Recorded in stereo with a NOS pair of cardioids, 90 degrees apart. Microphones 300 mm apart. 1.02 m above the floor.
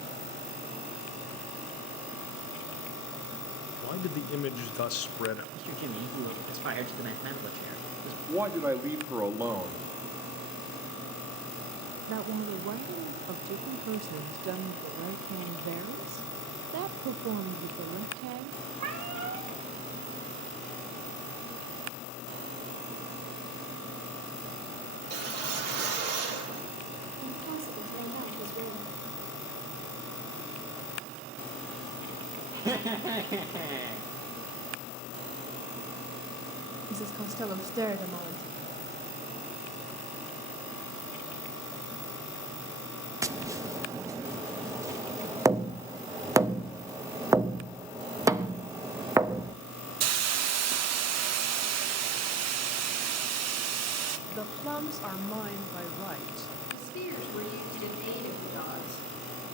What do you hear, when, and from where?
3.8 s a man speaking: 50° left, 0.7 m
5.5 s a man speaking: 50° right, 0.8 m
8.3 s a man speaking: 10° right, 1.3 m
12.1 s a woman speaking: 65° right, 0.7 m
18.8 s a cat meowing: 60° right, 1.9 m
25.0 s a whoosh: 55° right, 1.8 m
27.2 s a woman speaking: 60° right, 3 m
32.5 s laughter: 10° right, 0.5 m
36.9 s a woman speaking: 10° right, 1.1 m
43.2 s tapping: 10° right, 0.5 m
50.0 s a hiss: 60° right, 0.8 m
54.3 s a woman speaking: straight ahead, 0.8 m
56.7 s a woman speaking: 70° left, 3.5 m